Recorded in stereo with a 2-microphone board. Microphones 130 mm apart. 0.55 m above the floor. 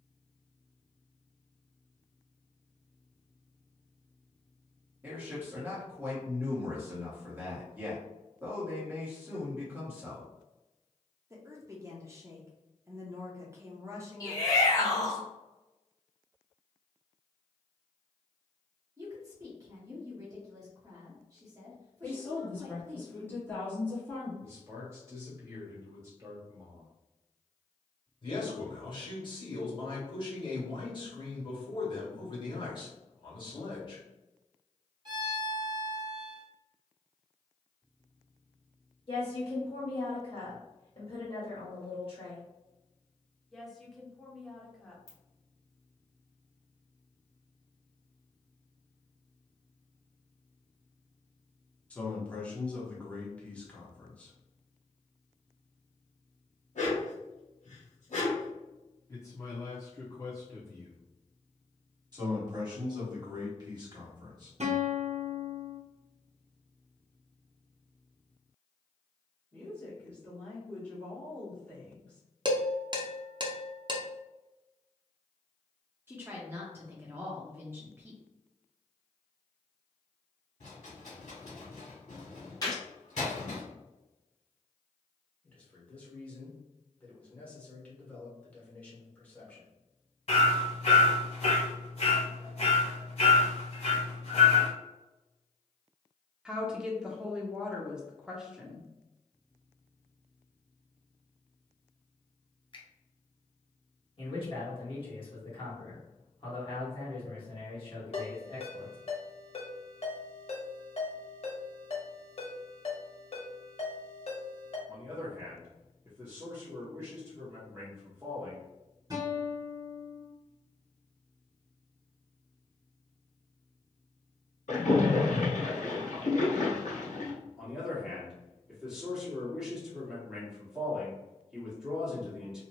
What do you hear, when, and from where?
5.0 s a man speaking: 15° right (ahead or behind), 1.2 m
11.3 s a woman speaking: 20° right (ahead or behind), 0.7 m
14.2 s a shout: 25° left (ahead or behind), 1.2 m
19.0 s a woman speaking: 25° right (ahead or behind), 1.1 m
22.0 s a woman speaking: 15° left (ahead or behind), 0.8 m
24.4 s a man speaking: 20° right (ahead or behind), 1.7 m
28.2 s a man speaking: 40° left (ahead or behind), 1.7 m
35.0 s a violin: 35° right (ahead or behind), 0.7 m
39.1 s a woman speaking: 45° left (ahead or behind), 1.7 m
43.5 s a woman speaking: 5° left (ahead or behind), 1.0 m
45.1 s a ringtone: 50° left (ahead or behind), 1.7 m
51.9 s a man speaking: 10° left (ahead or behind), 1.0 m
56.8 s a dog barking: 65° left (ahead or behind), 1.2 m
59.1 s a man speaking: 25° left (ahead or behind), 0.8 m
62.1 s a man speaking: 35° right (ahead or behind), 1.5 m
64.6 s a guitar: 60° right (ahead or behind), 0.5 m
69.5 s a woman speaking: 15° left (ahead or behind), 1.5 m
72.5 s dishes clattering: 35° right (ahead or behind), 0.5 m
76.1 s a woman speaking: 20° right (ahead or behind), 0.6 m
80.6 s a rattle: 70° left (ahead or behind), 1.5 m
82.6 s a gunshot: 30° left (ahead or behind), 1.0 m
85.4 s a man speaking: 10° left (ahead or behind), 1.2 m
90.3 s hammering: 55° left (ahead or behind), 0.9 m
96.5 s a woman speaking: 5° right (ahead or behind), 0.8 m
102.7 s a finger snap: 40° left (ahead or behind), 0.6 m
104.2 s a man speaking: 45° left (ahead or behind), 1.6 m
108.1 s a ringtone: 55° left (ahead or behind), 0.9 m
114.9 s a man speaking: 20° right (ahead or behind), 0.8 m
119.1 s a guitar: 25° right (ahead or behind), 2.0 m
124.7 s a splash: 75° left (ahead or behind), 1.2 m
127.6 s a man speaking: 5° right (ahead or behind), 1.5 m